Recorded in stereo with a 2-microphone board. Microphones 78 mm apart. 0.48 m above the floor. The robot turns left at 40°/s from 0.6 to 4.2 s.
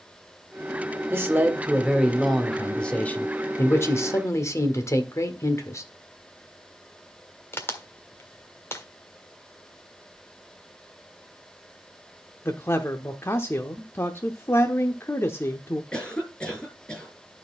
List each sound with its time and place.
1.1 s a man speaking: 130° right, 1.7 m; by 5.9 s 105° left, 1.7 m
7.5 s a crack: 35° left (ahead or behind), 1.6 m
12.4 s a man speaking: 35° left (ahead or behind), 0.9 m
15.9 s a cough: 15° left (ahead or behind), 6 m